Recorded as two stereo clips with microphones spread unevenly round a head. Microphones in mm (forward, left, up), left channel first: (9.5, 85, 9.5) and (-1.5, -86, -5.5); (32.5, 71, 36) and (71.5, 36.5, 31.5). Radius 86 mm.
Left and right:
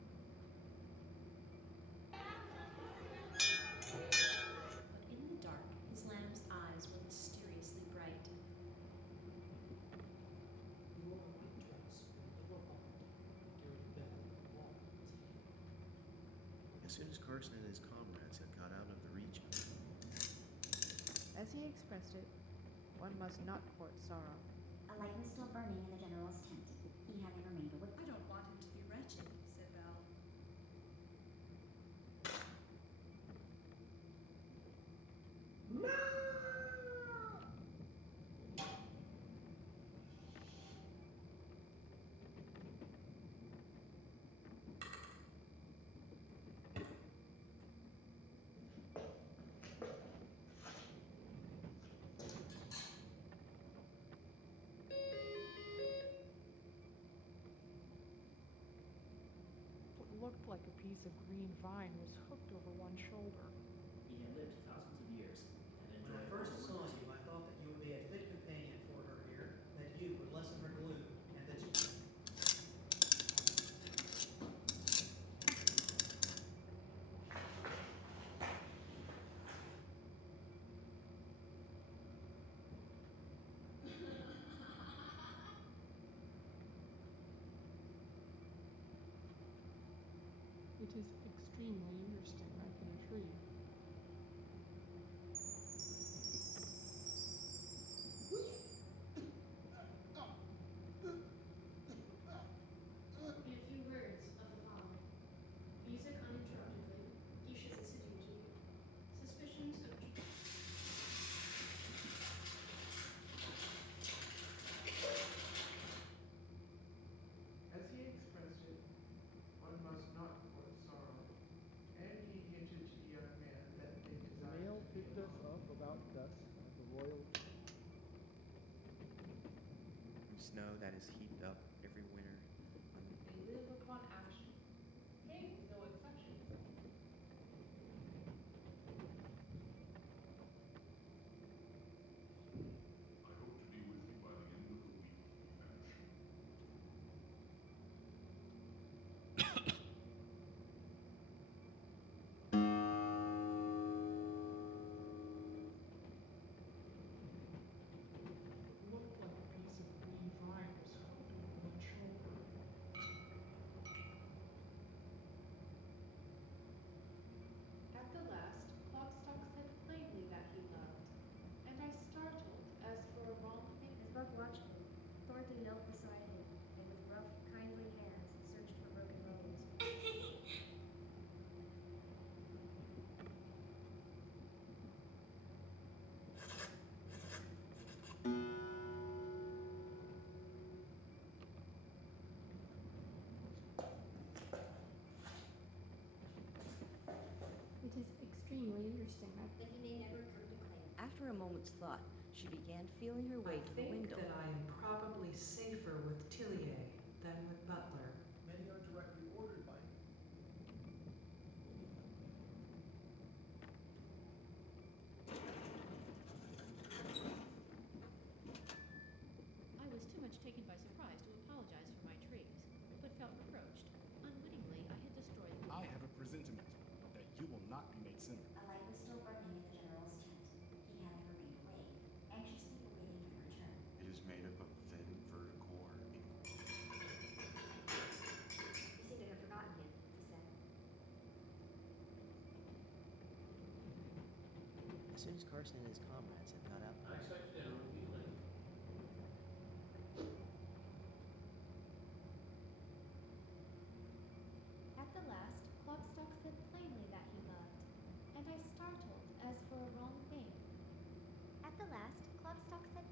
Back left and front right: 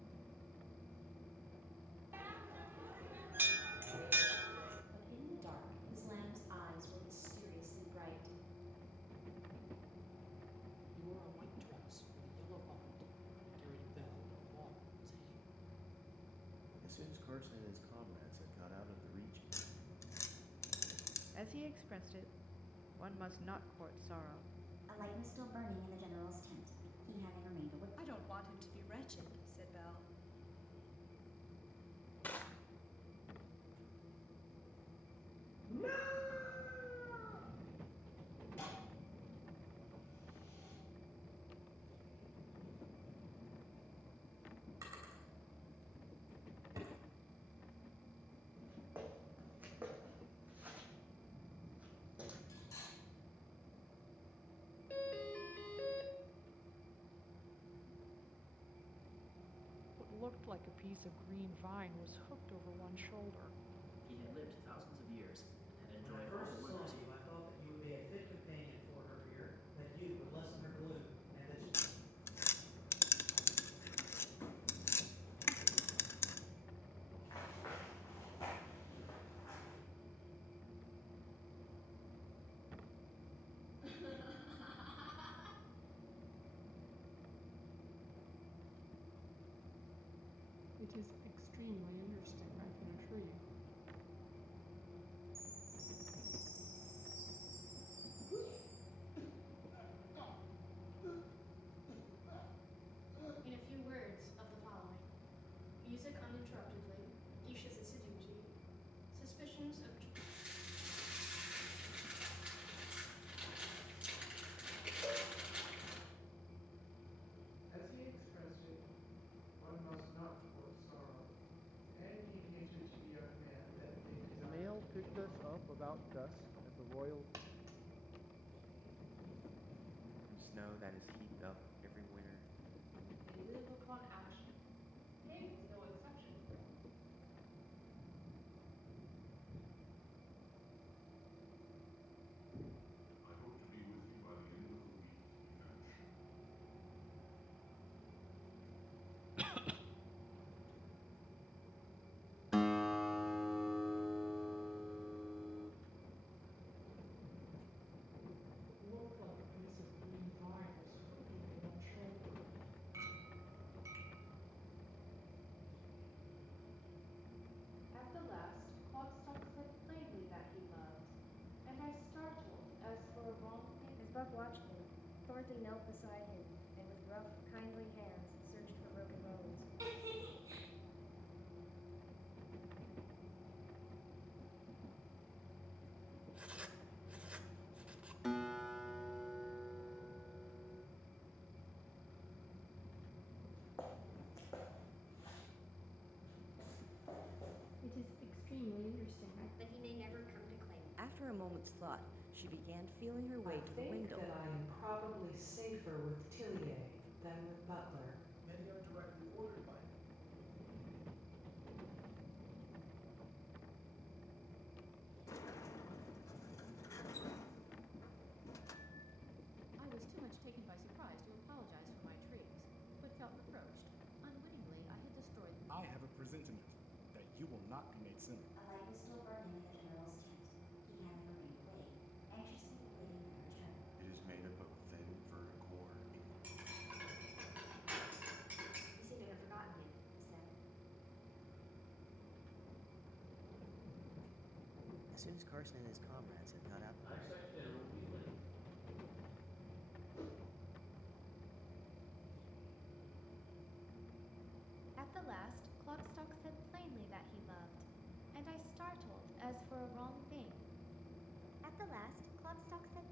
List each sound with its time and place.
2.1 s a bell: straight ahead, 1.0 m
4.9 s a woman speaking: 85° right, 2.5 m
10.9 s a man speaking: 40° left, 3 m
16.8 s a man speaking: 90° right, 1.0 m
19.5 s tapping: 125° left, 1.1 m
21.3 s a woman speaking: 60° right, 0.7 m
24.9 s a woman speaking: 15° right, 1.9 m
28.0 s a woman speaking: 65° left, 2.5 m
32.2 s crushing: 90° left, 1.5 m
35.7 s a scream: 155° right, 1.2 m
38.6 s a thud: 150° right, 8 m
44.8 s a drawer: 45° right, 3.5 m
48.6 s footsteps: 5° left, 5 m; by 52.4 s 25° left, 3 m
52.5 s cutlery clinking: 155° left, 5.5 m
54.9 s a doorbell: 80° left, 1.9 m
60.0 s a woman speaking: 5° left, 0.6 m
64.1 s a man speaking: 30° left, 9 m
66.0 s a man speaking: 160° right, 5 m
71.7 s tapping: 145° left, 0.5 m
77.2 s running footsteps: 170° right, 5.5 m; by 79.8 s 150° right, 4 m
83.8 s laughter: 35° left, 2.5 m
90.8 s a woman speaking: 30° right, 0.8 m
95.3 s a chime: 95° right, 2 m
98.3 s a shout: 160° right, 2 m
103.4 s a woman speaking: 50° left, 6 m
110.2 s dishes clattering: 25° left, 9 m
115.0 s a cowbell: 30° left, 9 m
117.7 s a woman speaking: 165° left, 8.5 m
124.4 s a man speaking: 35° left, 0.6 m
127.3 s a dropped coin: 100° right, 0.8 m
130.3 s a man speaking: 85° right, 0.9 m
133.2 s a woman speaking: 10° right, 5.5 m
136.5 s a thud: 110° right, 1.0 m
143.2 s a man speaking: 155° left, 9 m
149.4 s a cough: 105° right, 0.6 m
152.5 s a guitar: 40° left, 0.9 m
158.7 s a woman speaking: 85° right, 3.5 m
162.9 s a clink: 25° right, 1.7 m
167.9 s a woman speaking: 140° right, 3 m
174.0 s a woman speaking: 90° left, 2 m
179.8 s a giggle: 80° right, 1.8 m
186.3 s writing: 20° left, 0.9 m
188.2 s a guitar: 40° left, 1.2 m
193.4 s footsteps: 150° right, 1.6 m; by 197.7 s 170° right, 5.5 m
197.8 s a woman speaking: 160° right, 1.0 m
199.6 s a woman speaking: 25° left, 3.5 m
201.0 s a woman speaking: straight ahead, 0.9 m
203.4 s a woman speaking: 95° right, 3.5 m
208.4 s a man speaking: 15° right, 4.5 m
215.3 s a sliding door: 140° left, 0.5 m
219.8 s a woman speaking: 45° right, 1.1 m
225.7 s a man speaking: straight ahead, 1.1 m
228.6 s a woman speaking: 165° left, 8.5 m
234.0 s a man speaking: straight ahead, 1.8 m
236.4 s cutlery clinking: 15° left, 5 m
239.0 s a woman speaking: 10° right, 3 m
245.1 s a man speaking: 30° right, 0.6 m
247.0 s a man speaking: 155° right, 5 m
250.1 s a whoosh: 155° right, 1.1 m
255.0 s a woman speaking: 25° left, 1.8 m
261.6 s a woman speaking: 10° right, 1.3 m